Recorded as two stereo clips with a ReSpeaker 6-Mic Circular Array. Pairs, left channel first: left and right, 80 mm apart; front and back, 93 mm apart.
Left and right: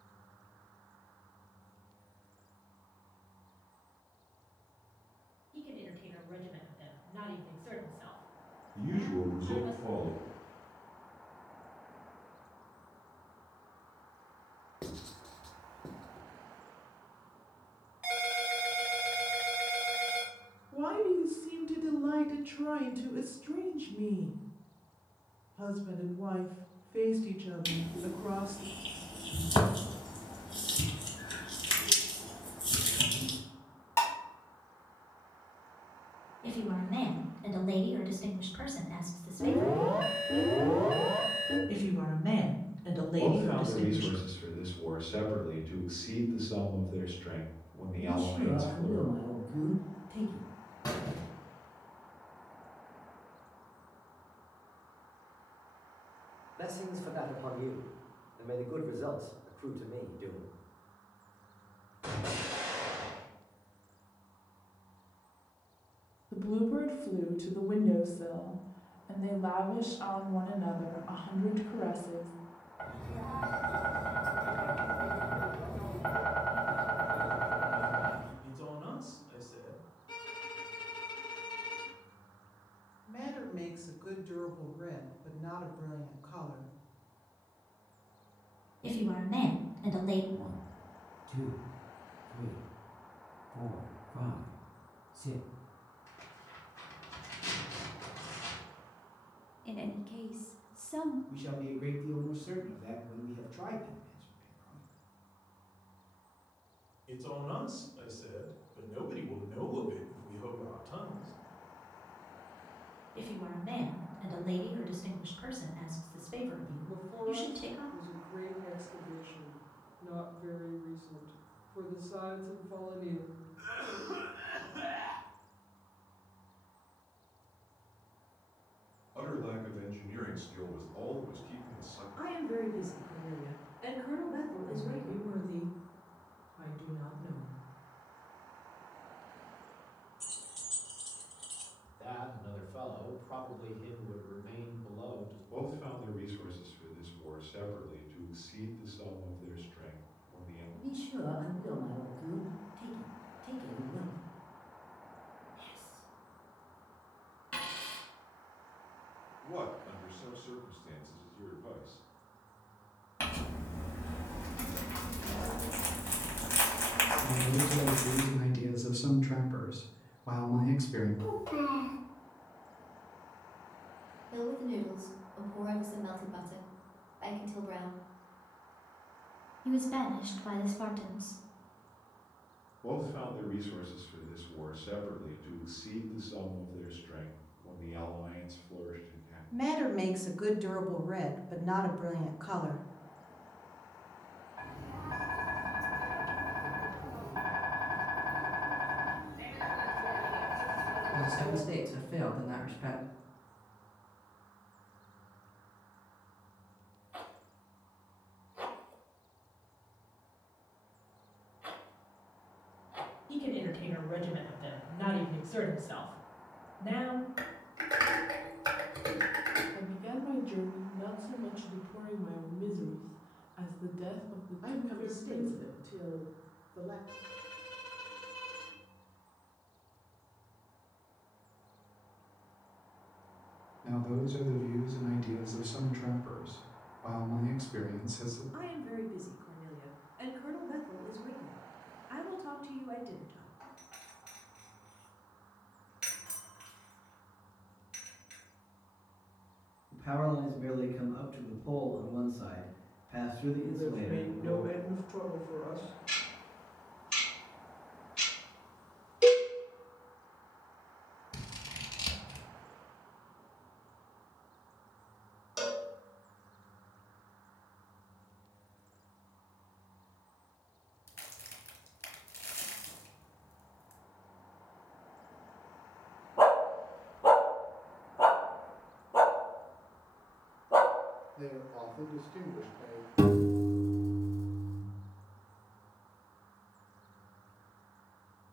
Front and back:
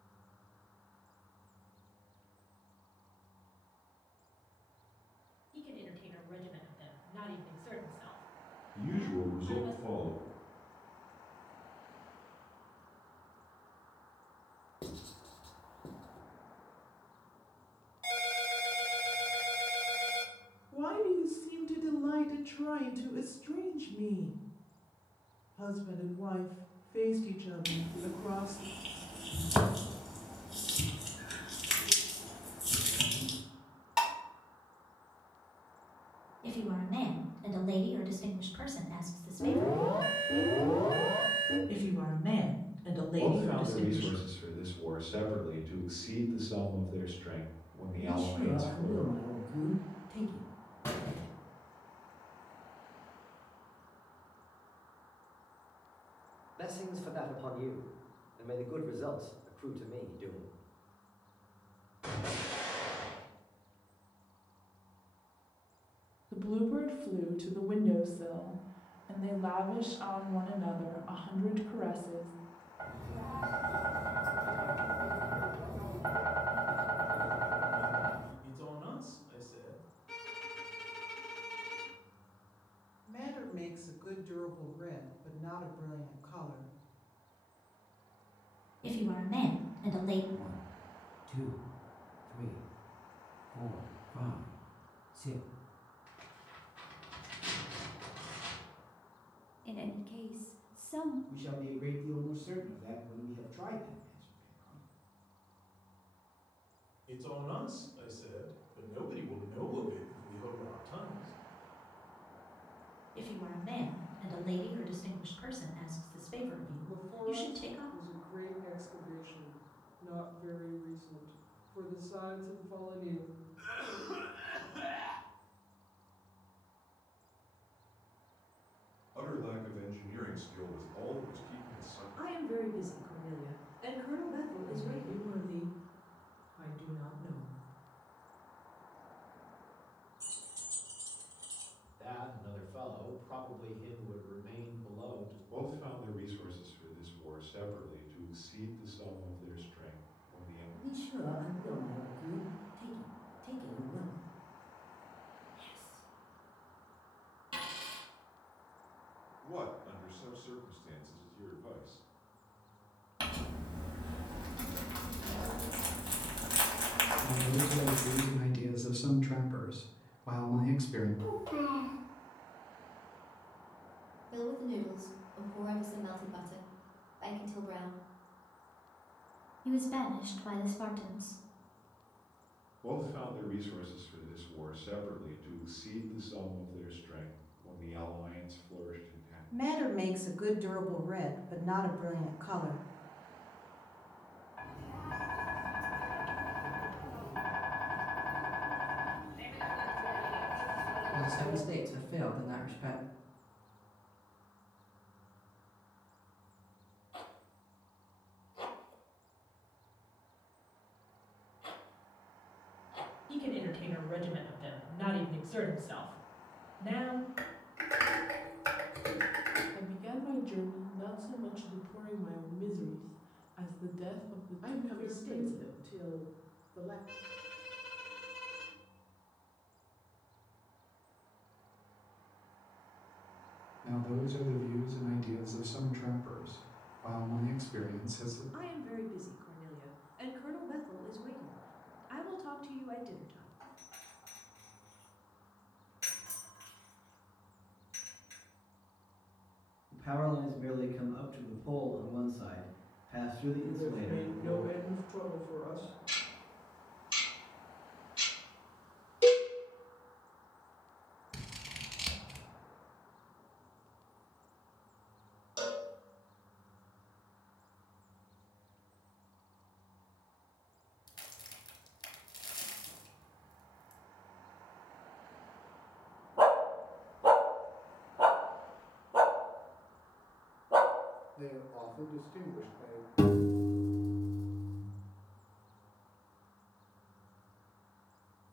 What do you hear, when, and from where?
5.5 s a woman speaking: 75° right, 1.3 m
8.8 s a man speaking: 110° right, 1.2 m
14.8 s writing: 10° left, 0.5 m
18.0 s a ringtone: 160° right, 1.2 m
20.7 s a woman speaking: 40° right, 0.8 m
27.6 s crushing: 95° left, 1.0 m
34.0 s dishes clattering: 100° left, 0.6 m
36.4 s a woman speaking: 145° left, 1.6 m
39.4 s an alarm: 15° right, 0.9 m
41.7 s a woman speaking: 65° left, 0.9 m
43.2 s a man speaking: 155° left, 1.8 m
48.0 s a man speaking: 80° right, 1.4 m
50.8 s a squeak: 60° left, 1.0 m
56.6 s a man speaking: 110° right, 1.1 m
62.0 s an explosion: 120° right, 1.4 m
66.3 s a woman speaking: 105° left, 0.8 m
72.8 s tapping: 160° left, 0.6 m
78.4 s a man speaking: 165° right, 1.0 m
80.1 s a violin: 85° left, 0.5 m
83.0 s a woman speaking: 45° left, 1.3 m
88.8 s a woman speaking: 45° left, 1.2 m
90.3 s a man speaking: 85° right, 1.4 m
96.1 s tearing paper: 115° left, 1.0 m
99.7 s a woman speaking: 40° left, 0.6 m
101.3 s a man speaking: 175° right, 1.1 m
107.1 s a man speaking: straight behind, 2.0 m
113.2 s a woman speaking: 65° right, 1.1 m
116.9 s a woman speaking: 145° right, 1.0 m
123.6 s a cough: 100° right, 0.9 m
129.2 s a man speaking: 150° right, 1.6 m
132.2 s a woman speaking: 155° left, 1.3 m
134.7 s a woman speaking: 120° right, 1.1 m
140.2 s keys jangling: 175° left, 0.9 m
141.8 s a man speaking: 125° left, 1.8 m
145.5 s a man speaking: 170° left, 2.0 m
150.7 s a man speaking: 155° right, 1.1 m
155.6 s whispering: 90° left, 1.3 m
157.5 s a dropped coin: 165° left, 1.5 m
159.4 s a man speaking: 125° left, 1.2 m
163.2 s crumpling: 145° left, 1.1 m
167.2 s a man speaking: 80° left, 1.1 m
171.2 s a child speaking: 130° left, 1.7 m
174.3 s a woman speaking: 150° right, 1.5 m
179.7 s a woman speaking: 45° left, 0.7 m
182.8 s a man speaking: 120° left, 0.9 m
189.5 s a woman speaking: 175° right, 0.7 m
194.6 s tapping: 70° right, 1.2 m
201.1 s a man speaking: 165° right, 1.8 m
207.1 s a zipper: 20° right, 0.6 m
213.3 s a woman speaking: 90° left, 1.5 m
217.4 s typing on a keyboard: 125° right, 1.0 m
219.7 s a woman speaking: 115° right, 0.9 m
224.6 s a woman speaking: 105° right, 1.0 m
227.1 s a violin: 95° left, 1.0 m
233.8 s a man speaking: 155° right, 1.4 m
238.5 s a woman speaking: 110° right, 0.8 m
243.6 s a doorbell: 160° right, 1.6 m
249.9 s a man speaking: 145° right, 1.7 m
253.6 s a woman speaking: 25° left, 1.0 m
256.1 s ticking: 170° left, 1.7 m
259.2 s a cowbell: 40° right, 0.8 m
261.3 s scissors: 90° left, 0.5 m
265.6 s a cowbell: 175° right, 0.6 m
271.1 s a crack: 35° left, 1.1 m
276.4 s a dog barking: 140° left, 1.3 m
281.4 s a man speaking: 30° right, 0.8 m
283.2 s a piano: 45° right, 0.6 m